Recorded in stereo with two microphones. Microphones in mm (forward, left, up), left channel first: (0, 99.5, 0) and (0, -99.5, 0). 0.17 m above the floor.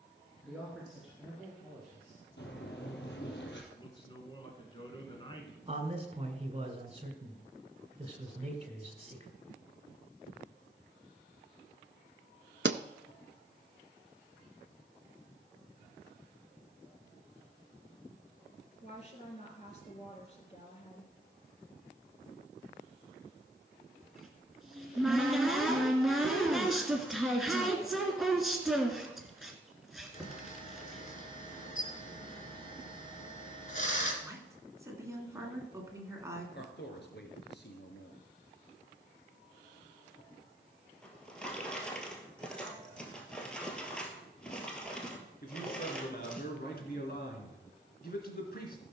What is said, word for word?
He offered such ample apologies. Looks no more like a Jodo than I do. On this point, he was uncertain. This was nature's secret. Why should I not pass the water, said Galahad. Mein Name Stift halten. Heizung und Stift. What? said the young farmer, opening her eye. Carthoris waited to see no more. If you send him out here, right to be alive. Give it to the priest.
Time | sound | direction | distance
0.4 | a man speaking | centre (ahead or behind) | 2.5 m
2.4 | breathing | 65° left (ahead or behind) | 2.5 m
3.7 | a man speaking | 25° left (ahead or behind) | 2.5 m
5.7 | a man speaking | 30° right (ahead or behind) | 1.9 m
12.7 | a pop | 65° right (ahead or behind) | 0.5 m
18.8 | a woman speaking | 35° left (ahead or behind) | 3.5 m
24.0 | a cupboard door | centre (ahead or behind) | 1.7 m
30.1 | a camera shutter | 40° left (ahead or behind) | 2.5 m
34.2 | a woman speaking | 15° right (ahead or behind) | 2 m
36.5 | a man speaking | 60° left (ahead or behind) | 2 m
41.0 | a drawer | 5° left (ahead or behind) | 1.9 m
45.4 | a man speaking | 50° left (ahead or behind) | 2.5 m